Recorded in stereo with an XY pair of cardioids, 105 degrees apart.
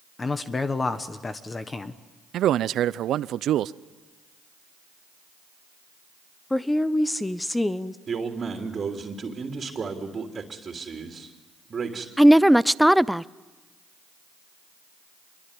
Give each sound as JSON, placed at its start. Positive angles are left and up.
{"t": 0.2, "sound": "a man speaking", "azimuth_deg": 25, "distance_m": 1.2}
{"t": 2.3, "sound": "a man speaking", "azimuth_deg": -70, "distance_m": 0.7}
{"t": 6.5, "sound": "a woman speaking", "azimuth_deg": 10, "distance_m": 0.9}
{"t": 8.1, "sound": "a man speaking", "azimuth_deg": -35, "distance_m": 3.0}
{"t": 12.2, "sound": "a woman speaking", "azimuth_deg": 0, "distance_m": 0.5}